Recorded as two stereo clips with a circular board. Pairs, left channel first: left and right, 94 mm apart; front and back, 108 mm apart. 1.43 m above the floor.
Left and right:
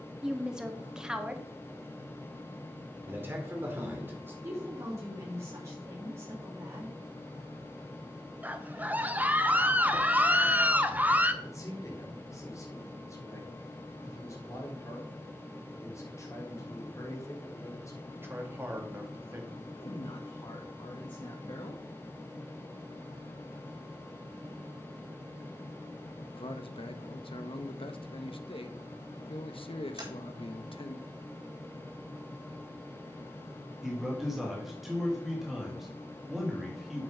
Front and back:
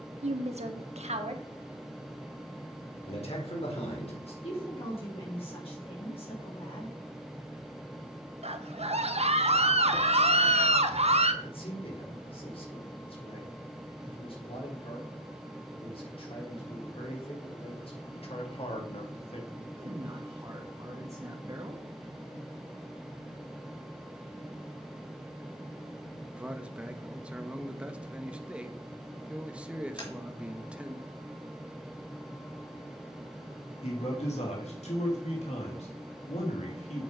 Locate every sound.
0.2 s a woman speaking: 175° right, 1.6 m
3.0 s a man speaking: 25° right, 4 m
4.4 s a woman speaking: 30° right, 3.5 m
8.4 s a scream: 165° right, 1.4 m
11.4 s a man speaking: 30° left, 4 m
18.1 s a man speaking: 25° right, 3 m
19.8 s a man speaking: 120° left, 1.8 m
26.3 s a man speaking: 100° left, 1.3 m
30.0 s tapping: 45° right, 4 m
33.8 s a man speaking: 5° right, 3 m